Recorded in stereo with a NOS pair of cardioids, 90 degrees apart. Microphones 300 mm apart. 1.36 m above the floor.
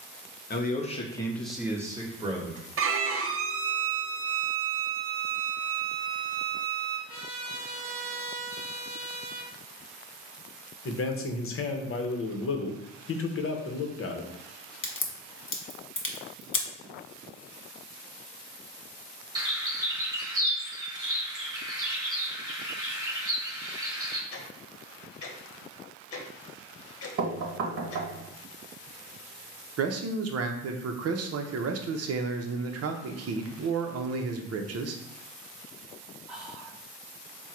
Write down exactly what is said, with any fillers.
Alyosha came to see his sick brother. Advancing his hand by little and little, he took it up and looked at it. Dressing was rapid, for Chris, like the rest of the sailors in the tropic heat, wore only his breeches.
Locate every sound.
0.5 s a man speaking: 35° left, 0.9 m; by 2.6 s 25° right, 1.3 m
2.8 s a violin: 45° right, 0.6 m
7.1 s a trumpet: 25° right, 1.2 m
10.8 s a man speaking: 40° left, 0.9 m
14.8 s a crack: 40° left, 1.3 m
19.4 s a bird: 10° right, 1.3 m
24.3 s ticking: 50° left, 1.0 m
27.2 s knocking: 50° right, 1.1 m
29.8 s a man speaking: 50° right, 0.7 m
36.3 s whispering: straight ahead, 1.3 m